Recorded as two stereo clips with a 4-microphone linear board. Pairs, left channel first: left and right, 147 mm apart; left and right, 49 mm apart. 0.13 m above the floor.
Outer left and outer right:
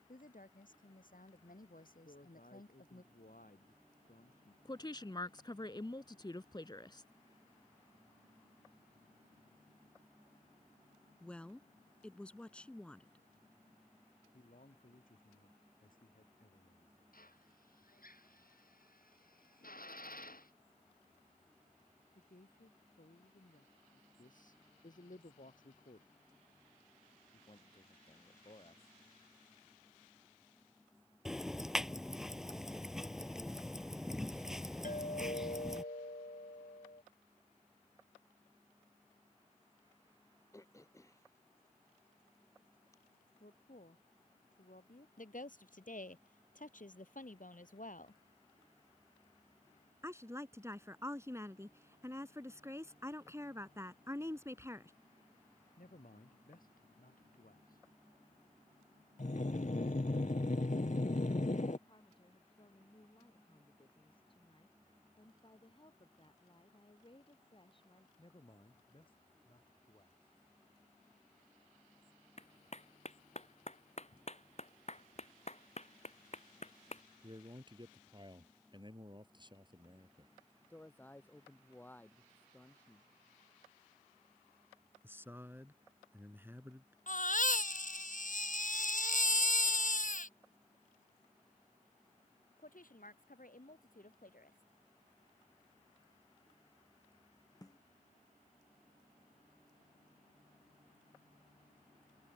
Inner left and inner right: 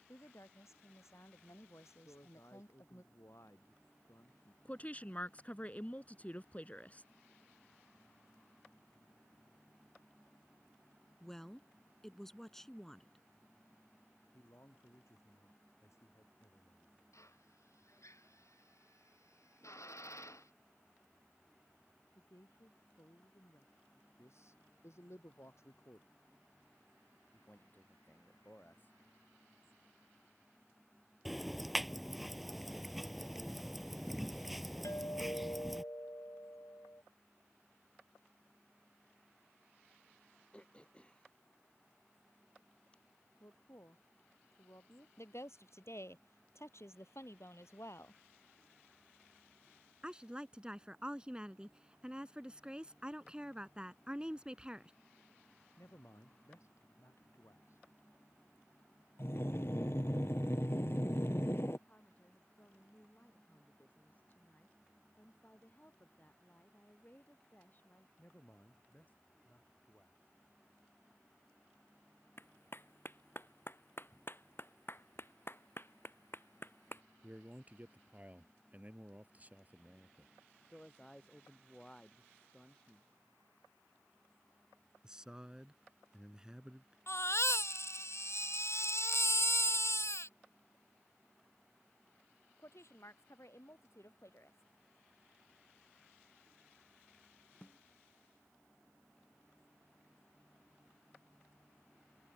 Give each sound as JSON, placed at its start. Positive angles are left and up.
{"t": 0.1, "sound": "a woman speaking", "side_deg": 70}
{"t": 2.0, "sound": "a man speaking", "side_deg": 75}
{"t": 4.7, "sound": "a woman speaking", "side_deg": 30}
{"t": 11.2, "sound": "a woman speaking", "side_deg": 5}
{"t": 14.3, "sound": "a man speaking", "side_deg": 70}
{"t": 17.1, "sound": "a drill", "side_deg": 80}
{"t": 22.1, "sound": "a woman speaking", "side_deg": 85}
{"t": 24.2, "sound": "a man speaking", "side_deg": 65}
{"t": 27.3, "sound": "a man speaking", "side_deg": 40}
{"t": 31.2, "sound": "ticking", "side_deg": -5}
{"t": 34.8, "sound": "a doorbell", "side_deg": 70}
{"t": 40.5, "sound": "throat clearing", "side_deg": 20}
{"t": 43.4, "sound": "a woman speaking", "side_deg": 70}
{"t": 45.2, "sound": "a woman speaking", "side_deg": 65}
{"t": 50.0, "sound": "a woman speaking", "side_deg": -20}
{"t": 55.8, "sound": "a man speaking", "side_deg": 75}
{"t": 59.2, "sound": "breathing", "side_deg": 55}
{"t": 61.9, "sound": "a woman speaking", "side_deg": 35}
{"t": 68.2, "sound": "a man speaking", "side_deg": 35}
{"t": 72.4, "sound": "a clap", "side_deg": 50}
{"t": 77.2, "sound": "a man speaking", "side_deg": -35}
{"t": 80.7, "sound": "a man speaking", "side_deg": 15}
{"t": 85.0, "sound": "a man speaking", "side_deg": -15}
{"t": 87.1, "sound": "a baby crying", "side_deg": 65}
{"t": 92.6, "sound": "a woman speaking", "side_deg": 70}
{"t": 97.6, "sound": "a snare drum", "side_deg": 25}